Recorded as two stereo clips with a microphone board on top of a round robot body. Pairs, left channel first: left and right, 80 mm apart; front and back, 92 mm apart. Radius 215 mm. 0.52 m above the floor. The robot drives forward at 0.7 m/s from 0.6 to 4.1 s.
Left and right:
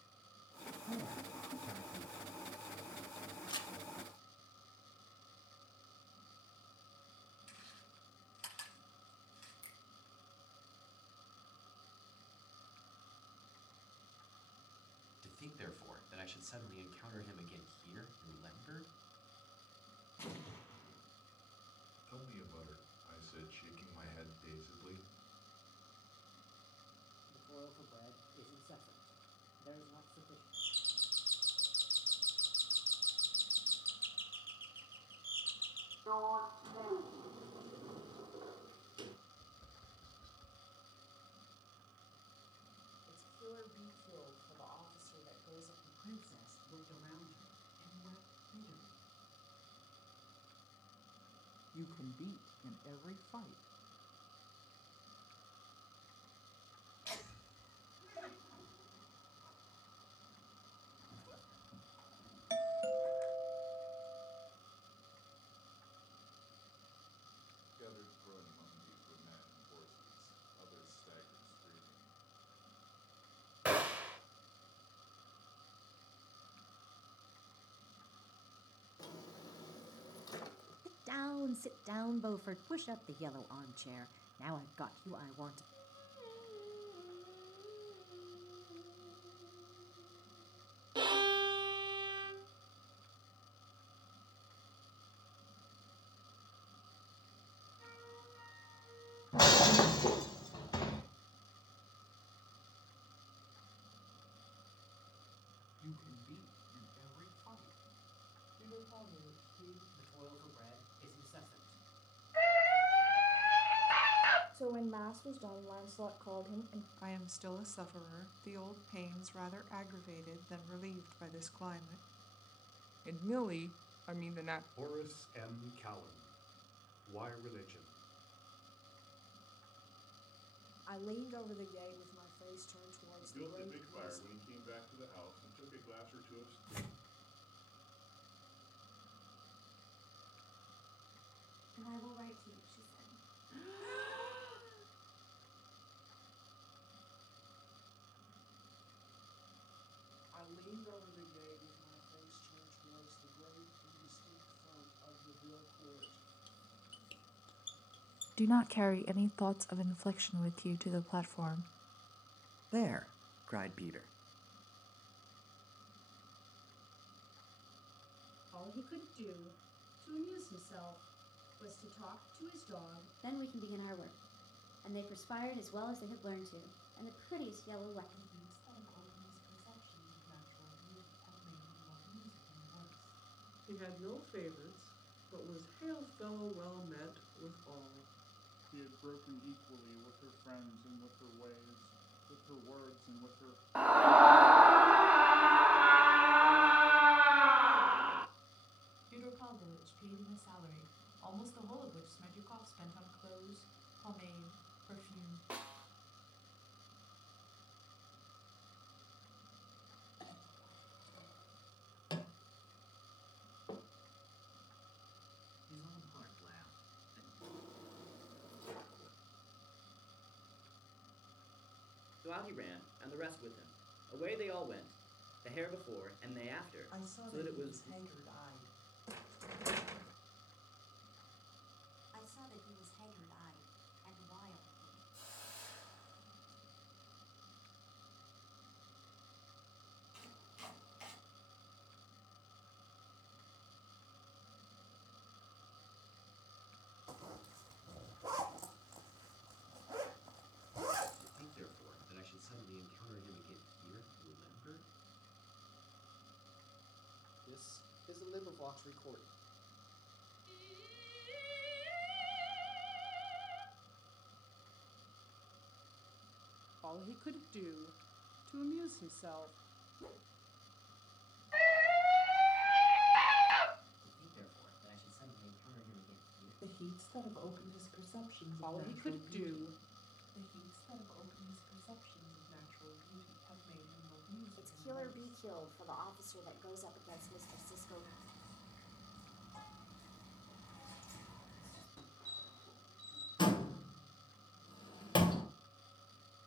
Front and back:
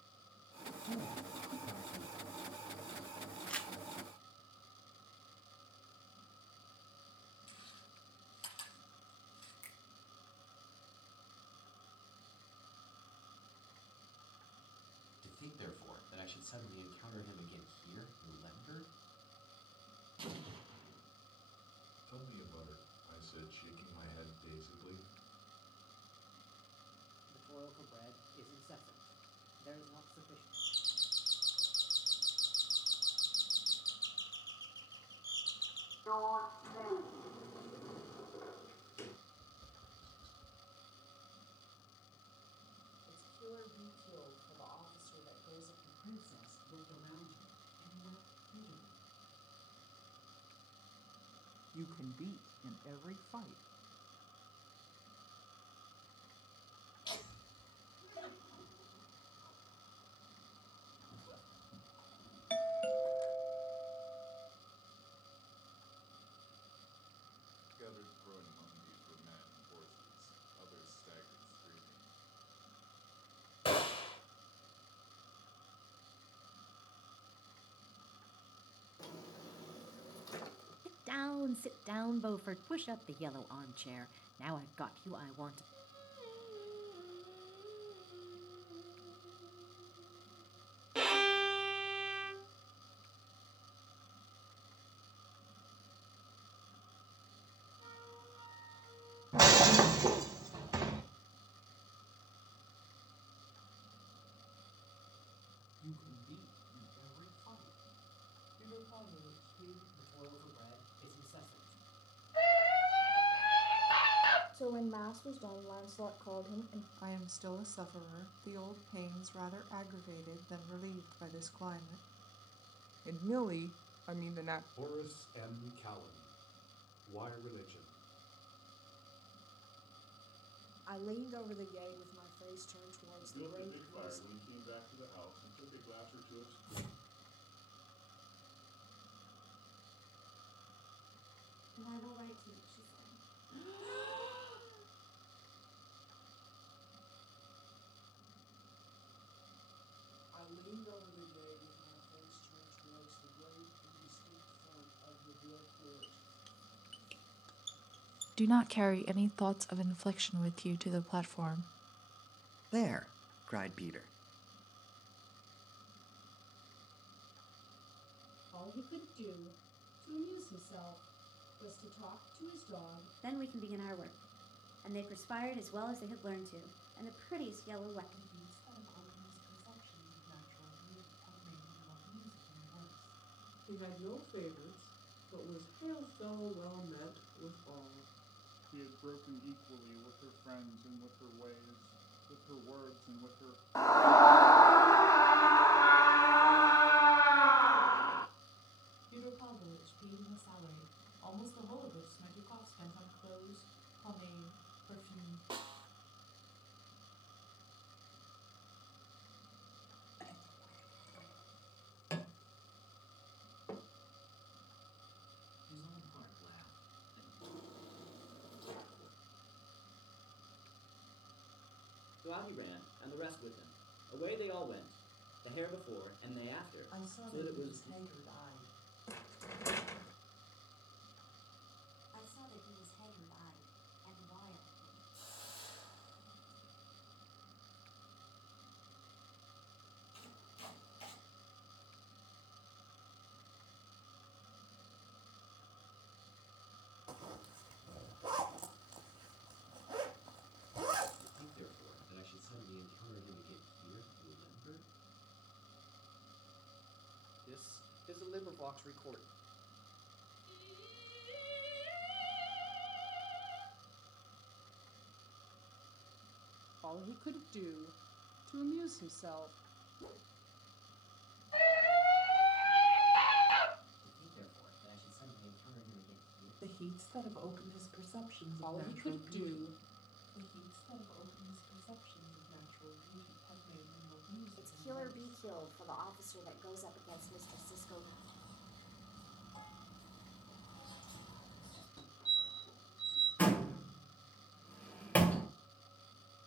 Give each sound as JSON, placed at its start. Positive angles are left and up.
{"t": 0.9, "sound": "a man speaking", "azimuth_deg": -5, "distance_m": 6.0}
{"t": 3.5, "sound": "crumpling", "azimuth_deg": 75, "distance_m": 2.5}
{"t": 7.5, "sound": "chewing", "azimuth_deg": 10, "distance_m": 7.0}
{"t": 9.6, "sound": "a finger snap", "azimuth_deg": 60, "distance_m": 2.5}
{"t": 15.2, "sound": "a man speaking", "azimuth_deg": -5, "distance_m": 3.0}
{"t": 20.2, "sound": "an explosion", "azimuth_deg": 150, "distance_m": 1.5}
{"t": 22.1, "sound": "a man speaking", "azimuth_deg": 20, "distance_m": 6.0}
{"t": 27.3, "sound": "a man speaking", "azimuth_deg": 75, "distance_m": 1.7}
{"t": 30.5, "sound": "a doorbell", "azimuth_deg": -35, "distance_m": 1.7}
{"t": 36.1, "sound": "a sliding door", "azimuth_deg": -65, "distance_m": 0.5}
{"t": 39.3, "sound": "tapping", "azimuth_deg": 165, "distance_m": 2.5}
{"t": 43.1, "sound": "a woman speaking", "azimuth_deg": 35, "distance_m": 3.5}
{"t": 45.8, "sound": "a woman speaking", "azimuth_deg": 15, "distance_m": 6.0}
{"t": 51.7, "sound": "a woman speaking", "azimuth_deg": 125, "distance_m": 1.0}
{"t": 57.0, "sound": "laughter", "azimuth_deg": 25, "distance_m": 5.5}
{"t": 62.5, "sound": "a doorbell", "azimuth_deg": -60, "distance_m": 1.3}
{"t": 67.8, "sound": "a man speaking", "azimuth_deg": 130, "distance_m": 3.0}
{"t": 73.7, "sound": "a gunshot", "azimuth_deg": -15, "distance_m": 1.5}
{"t": 79.0, "sound": "a drawer", "azimuth_deg": 50, "distance_m": 1.2}
{"t": 80.8, "sound": "a woman speaking", "azimuth_deg": -115, "distance_m": 0.8}
{"t": 85.7, "sound": "singing", "azimuth_deg": 135, "distance_m": 2.0}
{"t": 91.0, "sound": "a violin", "azimuth_deg": -95, "distance_m": 0.6}
{"t": 97.8, "sound": "a flute", "azimuth_deg": 5, "distance_m": 6.0}
{"t": 99.3, "sound": "breaking glass", "azimuth_deg": 130, "distance_m": 1.0}
{"t": 105.8, "sound": "a woman speaking", "azimuth_deg": 15, "distance_m": 7.0}
{"t": 108.6, "sound": "a woman speaking", "azimuth_deg": 40, "distance_m": 3.5}
{"t": 109.9, "sound": "a man speaking", "azimuth_deg": 10, "distance_m": 5.0}
{"t": 112.3, "sound": "a scream", "azimuth_deg": 25, "distance_m": 4.5}
{"t": 114.5, "sound": "a woman speaking", "azimuth_deg": -35, "distance_m": 1.1}
{"t": 117.0, "sound": "a woman speaking", "azimuth_deg": -170, "distance_m": 1.1}
{"t": 123.0, "sound": "a woman speaking", "azimuth_deg": -170, "distance_m": 0.8}
{"t": 124.8, "sound": "a man speaking", "azimuth_deg": 10, "distance_m": 3.0}
{"t": 130.9, "sound": "a woman speaking", "azimuth_deg": 135, "distance_m": 1.4}
{"t": 133.2, "sound": "a man speaking", "azimuth_deg": 25, "distance_m": 6.5}
{"t": 136.7, "sound": "tearing paper", "azimuth_deg": 10, "distance_m": 6.5}
{"t": 141.7, "sound": "a woman speaking", "azimuth_deg": 10, "distance_m": 5.5}
{"t": 143.5, "sound": "a gasp", "azimuth_deg": 20, "distance_m": 7.5}
{"t": 150.3, "sound": "a woman speaking", "azimuth_deg": 10, "distance_m": 4.5}
{"t": 156.0, "sound": "a squeak", "azimuth_deg": 85, "distance_m": 1.2}
{"t": 158.4, "sound": "a woman speaking", "azimuth_deg": 85, "distance_m": 0.6}
{"t": 162.7, "sound": "a man speaking", "azimuth_deg": -85, "distance_m": 0.8}
{"t": 168.5, "sound": "a woman speaking", "azimuth_deg": 0, "distance_m": 7.0}
{"t": 173.2, "sound": "a woman speaking", "azimuth_deg": 115, "distance_m": 1.4}
{"t": 178.1, "sound": "a woman speaking", "azimuth_deg": 135, "distance_m": 4.0}
{"t": 183.7, "sound": "a woman speaking", "azimuth_deg": -10, "distance_m": 3.5}
{"t": 188.7, "sound": "a man speaking", "azimuth_deg": 145, "distance_m": 1.7}
{"t": 193.8, "sound": "a scream", "azimuth_deg": -25, "distance_m": 1.0}
{"t": 199.1, "sound": "a woman speaking", "azimuth_deg": -5, "distance_m": 4.0}
{"t": 205.5, "sound": "a snare drum", "azimuth_deg": -160, "distance_m": 1.4}
{"t": 210.2, "sound": "a clink", "azimuth_deg": 60, "distance_m": 1.3}
{"t": 215.7, "sound": "a man speaking", "azimuth_deg": 20, "distance_m": 8.0}
{"t": 217.4, "sound": "a drawer", "azimuth_deg": 20, "distance_m": 7.5}
{"t": 222.2, "sound": "a man speaking", "azimuth_deg": -15, "distance_m": 2.5}
{"t": 226.9, "sound": "a woman speaking", "azimuth_deg": 35, "distance_m": 4.0}
{"t": 229.1, "sound": "a rattle", "azimuth_deg": -50, "distance_m": 1.1}
{"t": 232.1, "sound": "a woman speaking", "azimuth_deg": -5, "distance_m": 3.5}
{"t": 235.1, "sound": "a hiss", "azimuth_deg": 15, "distance_m": 8.0}
{"t": 240.1, "sound": "chopping", "azimuth_deg": -10, "distance_m": 4.5}
{"t": 247.1, "sound": "a zipper", "azimuth_deg": -140, "distance_m": 0.6}
{"t": 251.2, "sound": "a man speaking", "azimuth_deg": 0, "distance_m": 6.5}
{"t": 257.5, "sound": "a man speaking", "azimuth_deg": 105, "distance_m": 2.0}
{"t": 260.5, "sound": "singing", "azimuth_deg": -10, "distance_m": 4.0}
{"t": 266.8, "sound": "a woman speaking", "azimuth_deg": -150, "distance_m": 0.9}
{"t": 270.0, "sound": "a whoosh", "azimuth_deg": 25, "distance_m": 5.5}
{"t": 271.5, "sound": "a scream", "azimuth_deg": 0, "distance_m": 4.0}
{"t": 274.0, "sound": "a man speaking", "azimuth_deg": 30, "distance_m": 4.0}
{"t": 276.6, "sound": "a woman speaking", "azimuth_deg": 125, "distance_m": 2.5}
{"t": 278.6, "sound": "a woman speaking", "azimuth_deg": 20, "distance_m": 2.0}
{"t": 280.4, "sound": "a woman speaking", "azimuth_deg": 25, "distance_m": 5.0}
{"t": 284.6, "sound": "a woman speaking", "azimuth_deg": 50, "distance_m": 2.5}
{"t": 287.1, "sound": "whispering", "azimuth_deg": 30, "distance_m": 5.5}
{"t": 292.0, "sound": "a fire alarm", "azimuth_deg": 30, "distance_m": 4.5}
{"t": 293.4, "sound": "a door slam", "azimuth_deg": 70, "distance_m": 2.5}